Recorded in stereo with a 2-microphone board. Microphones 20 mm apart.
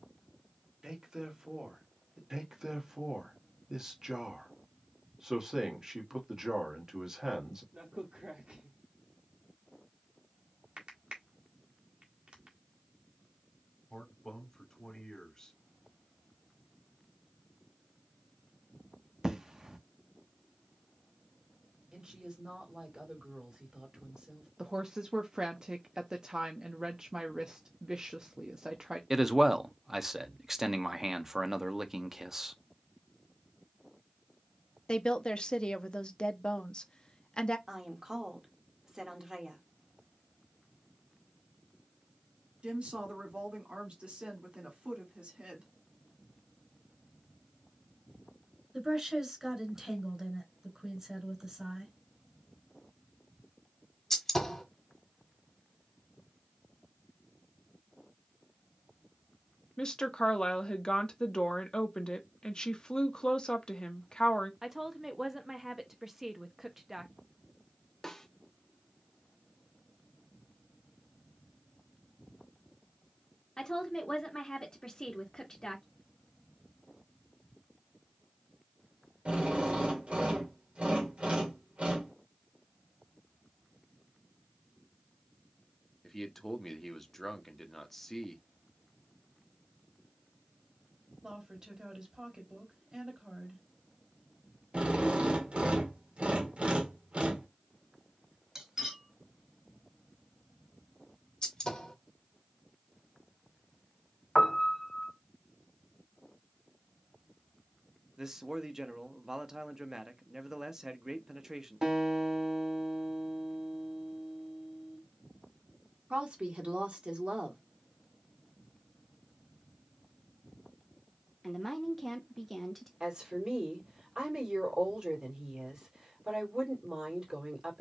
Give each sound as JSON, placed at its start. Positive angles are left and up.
{"t": 0.8, "sound": "a man speaking", "side_deg": -40, "distance_m": 2.5}
{"t": 2.3, "sound": "a man speaking", "side_deg": -35, "distance_m": 1.4}
{"t": 7.7, "sound": "a crack", "side_deg": -70, "distance_m": 1.7}
{"t": 13.9, "sound": "a man speaking", "side_deg": 30, "distance_m": 2.5}
{"t": 19.2, "sound": "an explosion", "side_deg": -30, "distance_m": 0.7}
{"t": 21.9, "sound": "a woman speaking", "side_deg": -40, "distance_m": 3.0}
{"t": 24.6, "sound": "a woman speaking", "side_deg": -40, "distance_m": 0.6}
{"t": 29.1, "sound": "a man speaking", "side_deg": -20, "distance_m": 0.8}
{"t": 34.9, "sound": "a woman speaking", "side_deg": 40, "distance_m": 0.7}
{"t": 37.7, "sound": "a woman speaking", "side_deg": -35, "distance_m": 1.9}
{"t": 42.6, "sound": "a woman speaking", "side_deg": -65, "distance_m": 2.0}
{"t": 48.7, "sound": "a woman speaking", "side_deg": -30, "distance_m": 3.0}
{"t": 54.1, "sound": "a gunshot", "side_deg": 20, "distance_m": 1.5}
{"t": 59.8, "sound": "a woman speaking", "side_deg": 40, "distance_m": 1.1}
{"t": 64.6, "sound": "a woman speaking", "side_deg": -15, "distance_m": 0.7}
{"t": 68.0, "sound": "a snare drum", "side_deg": 15, "distance_m": 1.0}
{"t": 73.6, "sound": "a woman speaking", "side_deg": 30, "distance_m": 1.4}
{"t": 79.2, "sound": "a drill", "side_deg": -75, "distance_m": 2.0}
{"t": 86.0, "sound": "a man speaking", "side_deg": 10, "distance_m": 1.0}
{"t": 91.2, "sound": "a woman speaking", "side_deg": -35, "distance_m": 3.0}
{"t": 94.7, "sound": "a drill", "side_deg": -75, "distance_m": 1.0}
{"t": 98.5, "sound": "cutlery clinking", "side_deg": -30, "distance_m": 3.0}
{"t": 101.4, "sound": "a gunshot", "side_deg": 45, "distance_m": 1.5}
{"t": 104.3, "sound": "a piano", "side_deg": 20, "distance_m": 0.8}
{"t": 108.2, "sound": "a man speaking", "side_deg": -25, "distance_m": 0.9}
{"t": 111.8, "sound": "a guitar", "side_deg": -35, "distance_m": 2.5}
{"t": 116.1, "sound": "a woman speaking", "side_deg": -70, "distance_m": 1.5}
{"t": 121.4, "sound": "a woman speaking", "side_deg": 5, "distance_m": 0.9}
{"t": 123.0, "sound": "a woman speaking", "side_deg": -50, "distance_m": 2.5}